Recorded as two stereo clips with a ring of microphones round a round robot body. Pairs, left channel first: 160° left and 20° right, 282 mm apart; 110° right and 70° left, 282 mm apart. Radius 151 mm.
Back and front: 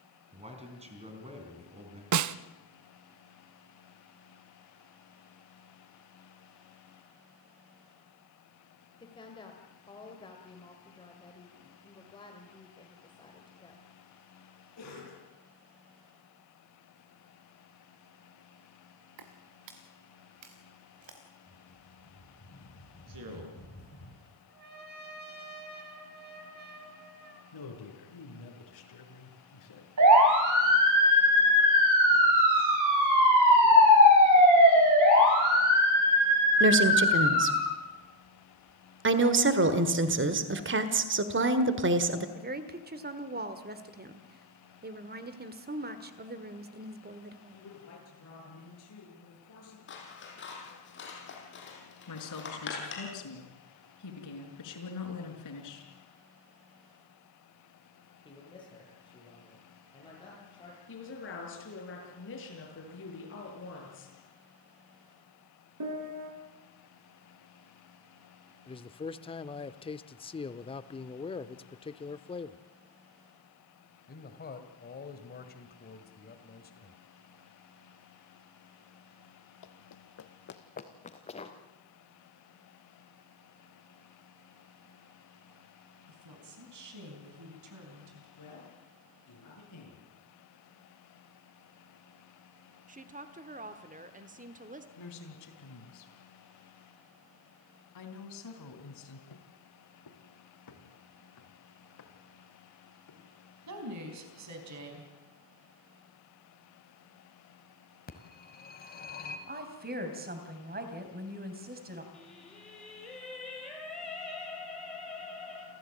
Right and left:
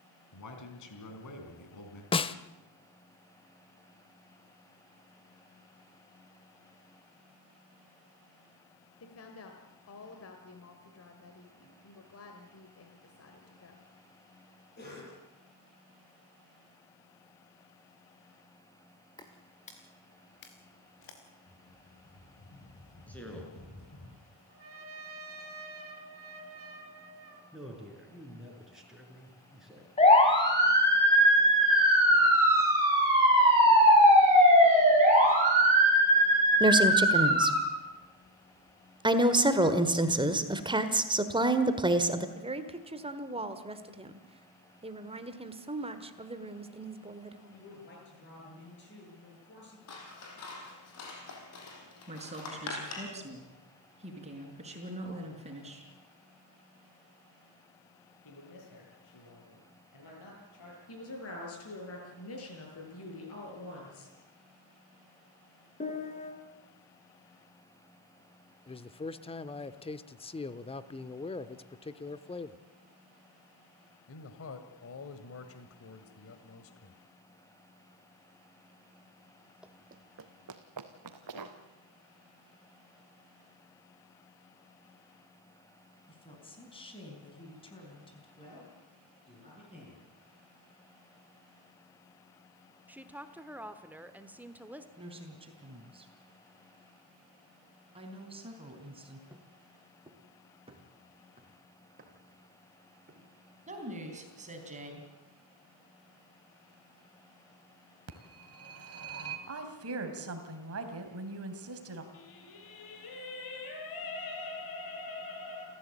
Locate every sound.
0.3 s a man speaking: 90° right, 4.5 m
2.1 s a snare drum: 40° right, 0.7 m
9.0 s a woman speaking: 130° right, 2.5 m
14.8 s a cough: 170° right, 9.5 m
19.2 s footsteps: 35° right, 2.5 m; by 21.2 s 70° right, 3.5 m
21.5 s a rattle: 145° right, 10 m
23.1 s a man speaking: 30° right, 5.5 m
24.5 s a trumpet: 30° left, 3.5 m
27.5 s a man speaking: 155° left, 4.5 m
30.0 s a siren: 45° right, 4.5 m; by 37.6 s 10° left, 11 m
36.6 s a woman speaking: straight ahead, 1.5 m
42.4 s a woman speaking: 10° left, 1.6 m
47.5 s a woman speaking: 165° right, 9 m
49.9 s scissors: 150° right, 4.5 m
52.1 s a woman speaking: 135° left, 5 m
58.2 s a man speaking: 130° right, 9 m
60.9 s a woman speaking: 155° right, 7.5 m
65.8 s a piano: 45° right, 3 m
68.7 s a man speaking: 155° right, 0.8 m
74.1 s a man speaking: 150° right, 1.7 m
79.6 s running footsteps: 155° left, 0.8 m; by 81.6 s 85° left, 2.5 m
86.1 s a woman speaking: 40° right, 4.5 m
88.4 s a man speaking: 175° left, 7.5 m
92.9 s a woman speaking: 10° right, 1.1 m
95.0 s a woman speaking: 140° left, 4 m
99.3 s footsteps: 150° left, 2.5 m; by 103.2 s 125° left, 5 m
103.7 s a woman speaking: straight ahead, 4 m
108.1 s a phone ringing: 100° left, 2 m
109.5 s a woman speaking: 35° left, 3 m
112.1 s singing: 115° right, 6.5 m